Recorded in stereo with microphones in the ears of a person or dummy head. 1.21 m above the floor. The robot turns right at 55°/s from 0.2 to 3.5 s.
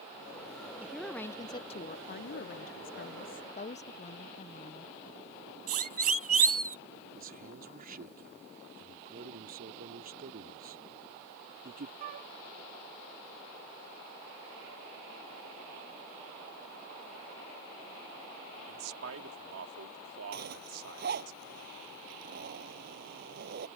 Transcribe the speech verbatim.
If your arrangements at tour are your arrangements, Ernest, those of London and Maine. His hands were shaking, and he prided himself on their steadiness. He could... In spite of muffled, clawing silence,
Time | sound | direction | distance
0.8 | a woman speaking | 5° right | ?
5.7 | a siren | 55° right (ahead or behind) | ?
7.2 | a man speaking | 50° right (ahead or behind) | ?
12.0 | a flute | 50° right (ahead or behind) | ?
18.7 | a man speaking | 75° right (ahead or behind) | ?
20.3 | a zipper | 50° right (ahead or behind) | ?